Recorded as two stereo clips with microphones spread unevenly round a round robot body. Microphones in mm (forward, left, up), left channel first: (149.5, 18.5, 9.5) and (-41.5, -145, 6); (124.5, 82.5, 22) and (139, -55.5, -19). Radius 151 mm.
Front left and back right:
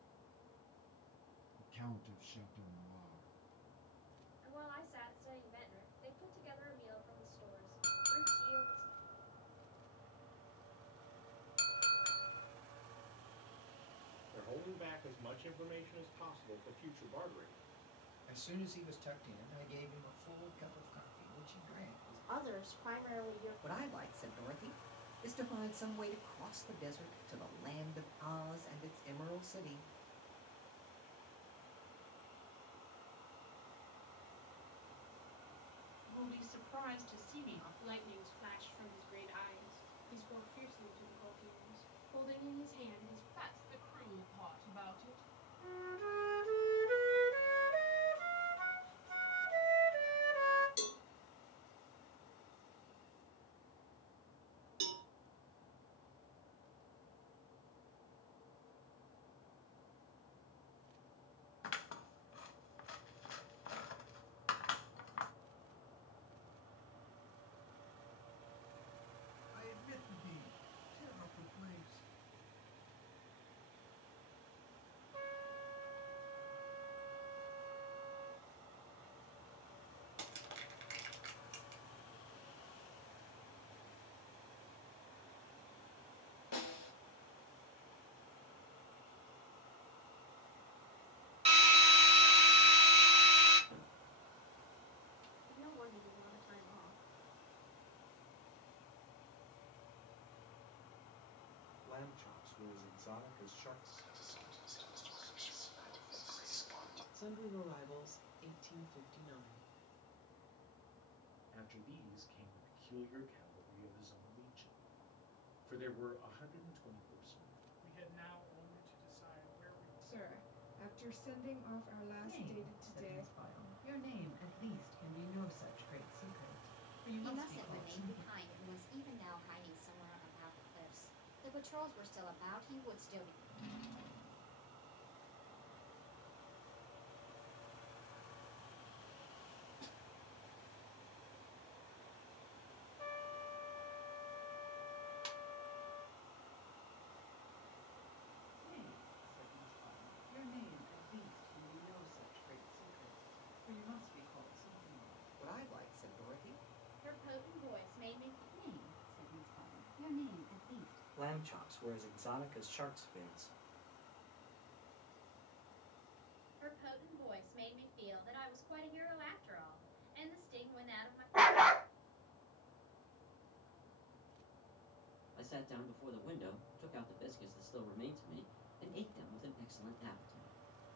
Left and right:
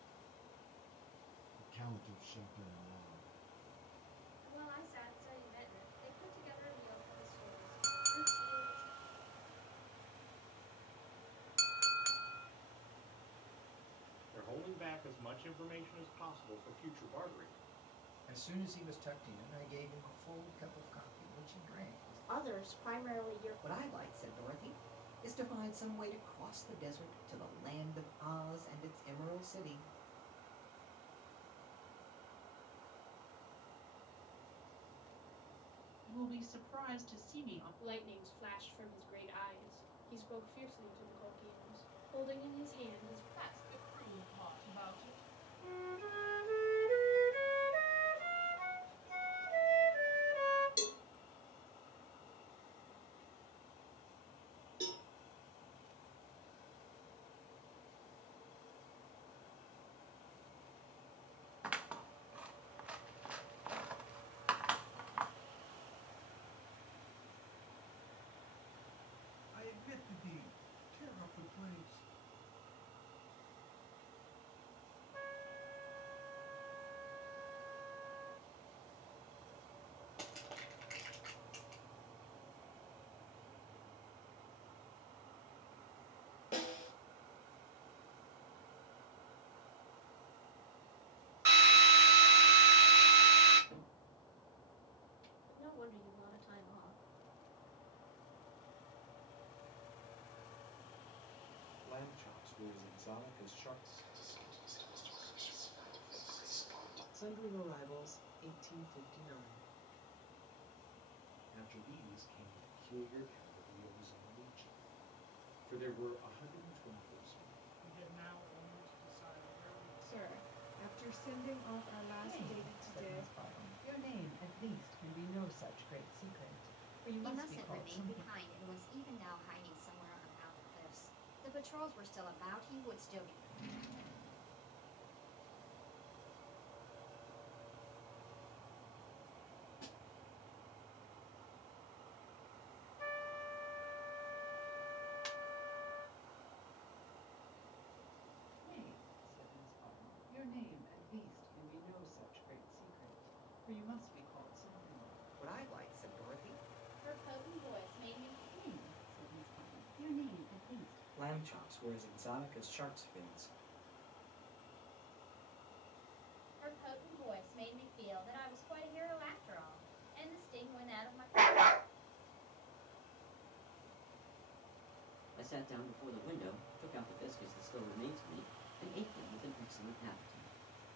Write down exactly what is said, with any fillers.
Account of Chateaunois. And while I sat studying Ventnor, they put together a meal from the stores. Fruit, beans... They're holding back as much information as possible for future bartering. As soon as he was tucked in, I gave him a full cup of coffee, which he drank. Others, primarily your... What I'd like, said Dorothy, is to find some way to cross the desert to the land of Oz and its Emerald City. You will be surprised to see me off. Lightnings flashed from his great eyes. He spoke fiercely to the Colchians, holding in his hand his... That's the cruel part about it. I admit to thee, tear up the place. No wonder you want a time off. Lamb chops were as exotic as sharks. Sundry Arrivals, eighteen fifty-nine. After these came the peculiar cavalry of his own legion, for there were a hundred and twenty horsemen. We had now only to decide where we... Sir, after sending off our last Nay, data today... Miss Bartle, your name at least can be no such great secret, for you must, must be called something. He mustn't remain behind and was even now hiding somewhere about the cliffs. If the patrols were still about, he would still be... Nay, said Miss Bartle, your name at least can be no such great secret, for you must be called something or other. What I'd like, said Dorothy. Her potent voice made me... Nay, said Miss Bartle, your name at least. Lamb chops were as exotic as shark's fins. Her potent voice made me feel that I was quite a hero after all, and the sting went out of my... I sat down before the window, took out the biscuits that still remained to me, and ate them with an excellent appetite.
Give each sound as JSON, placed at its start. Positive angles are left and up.
{"t": 1.6, "sound": "a man speaking", "azimuth_deg": 110, "distance_m": 1.9}
{"t": 4.4, "sound": "a woman speaking", "azimuth_deg": 120, "distance_m": 1.5}
{"t": 7.8, "sound": "a clink", "azimuth_deg": -30, "distance_m": 0.8}
{"t": 14.3, "sound": "a man speaking", "azimuth_deg": -145, "distance_m": 1.2}
{"t": 18.3, "sound": "a man speaking", "azimuth_deg": -85, "distance_m": 1.9}
{"t": 22.3, "sound": "a woman speaking", "azimuth_deg": 170, "distance_m": 0.8}
{"t": 23.6, "sound": "a man speaking", "azimuth_deg": -55, "distance_m": 1.3}
{"t": 36.1, "sound": "a woman speaking", "azimuth_deg": -55, "distance_m": 1.9}
{"t": 37.8, "sound": "a woman speaking", "azimuth_deg": 50, "distance_m": 1.6}
{"t": 43.4, "sound": "a woman speaking", "azimuth_deg": 125, "distance_m": 1.9}
{"t": 45.6, "sound": "a flute", "azimuth_deg": -100, "distance_m": 0.9}
{"t": 50.8, "sound": "a cowbell", "azimuth_deg": 65, "distance_m": 0.9}
{"t": 54.8, "sound": "a cowbell", "azimuth_deg": -145, "distance_m": 0.7}
{"t": 61.6, "sound": "scissors", "azimuth_deg": -5, "distance_m": 0.6}
{"t": 69.5, "sound": "a man speaking", "azimuth_deg": 60, "distance_m": 2.0}
{"t": 75.1, "sound": "a trumpet", "azimuth_deg": -170, "distance_m": 0.6}
{"t": 80.2, "sound": "crushing", "azimuth_deg": -175, "distance_m": 0.8}
{"t": 86.5, "sound": "a snare drum", "azimuth_deg": 65, "distance_m": 1.5}
{"t": 91.5, "sound": "a drill", "azimuth_deg": -95, "distance_m": 1.2}
{"t": 93.7, "sound": "a cupboard door", "azimuth_deg": -135, "distance_m": 1.1}
{"t": 95.5, "sound": "a woman speaking", "azimuth_deg": 120, "distance_m": 0.9}
{"t": 101.9, "sound": "a man speaking", "azimuth_deg": 85, "distance_m": 0.9}
{"t": 103.8, "sound": "whispering", "azimuth_deg": -50, "distance_m": 1.4}
{"t": 107.1, "sound": "a woman speaking", "azimuth_deg": 25, "distance_m": 0.8}
{"t": 111.5, "sound": "a man speaking", "azimuth_deg": 130, "distance_m": 1.3}
{"t": 117.8, "sound": "a man speaking", "azimuth_deg": -30, "distance_m": 2.0}
{"t": 120.0, "sound": "a woman speaking", "azimuth_deg": 85, "distance_m": 1.1}
{"t": 122.2, "sound": "a woman speaking", "azimuth_deg": 25, "distance_m": 1.4}
{"t": 127.2, "sound": "a woman speaking", "azimuth_deg": -125, "distance_m": 0.8}
{"t": 133.4, "sound": "a drawer", "azimuth_deg": 75, "distance_m": 0.7}
{"t": 139.8, "sound": "a snare drum", "azimuth_deg": 135, "distance_m": 1.5}
{"t": 143.0, "sound": "a trumpet", "azimuth_deg": 105, "distance_m": 1.9}
{"t": 145.2, "sound": "a ringtone", "azimuth_deg": -135, "distance_m": 0.9}
{"t": 148.6, "sound": "a woman speaking", "azimuth_deg": 115, "distance_m": 1.6}
{"t": 155.4, "sound": "a man speaking", "azimuth_deg": -15, "distance_m": 1.1}
{"t": 157.0, "sound": "a woman speaking", "azimuth_deg": 165, "distance_m": 1.3}
{"t": 158.5, "sound": "a woman speaking", "azimuth_deg": -75, "distance_m": 1.5}
{"t": 161.2, "sound": "a man speaking", "azimuth_deg": -55, "distance_m": 1.3}
{"t": 166.6, "sound": "a woman speaking", "azimuth_deg": -150, "distance_m": 1.1}
{"t": 171.3, "sound": "a dog barking", "azimuth_deg": -55, "distance_m": 0.8}
{"t": 175.3, "sound": "a man speaking", "azimuth_deg": 105, "distance_m": 1.3}